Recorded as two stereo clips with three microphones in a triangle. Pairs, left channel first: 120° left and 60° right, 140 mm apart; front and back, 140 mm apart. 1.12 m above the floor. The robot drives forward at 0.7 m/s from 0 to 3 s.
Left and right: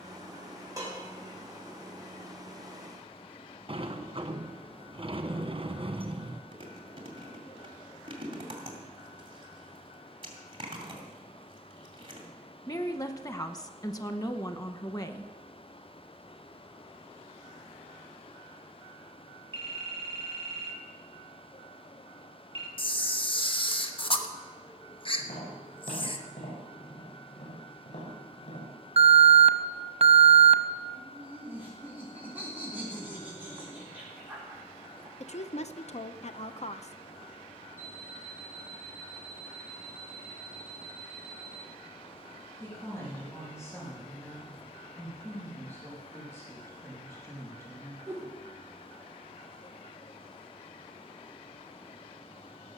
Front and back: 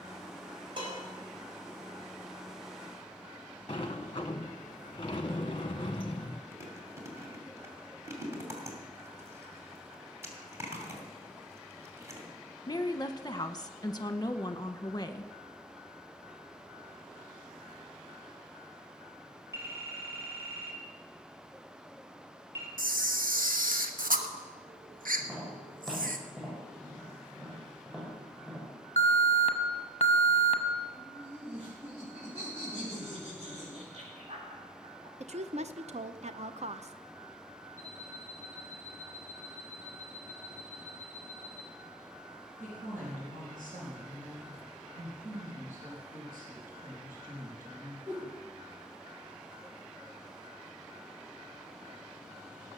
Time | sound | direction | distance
0.8 | dishes clattering | 125° right | 4.5 m
3.7 | a sliding door | 35° right | 0.9 m
6.5 | chewing | 110° right | 2.5 m
12.7 | a woman speaking | 60° left | 0.9 m
19.5 | a phone ringing | 110° right | 2 m
22.8 | a camera shutter | 170° left | 0.9 m
25.2 | tapping | 90° left | 6.5 m
29.0 | an alarm | 30° right | 0.6 m
30.9 | laughter | 140° right | 3.5 m
35.2 | a woman speaking | 150° left | 0.6 m
37.8 | an alarm clock | 115° left | 3.5 m
42.6 | a woman speaking | 170° right | 4.5 m
48.1 | a whoosh | 130° right | 4 m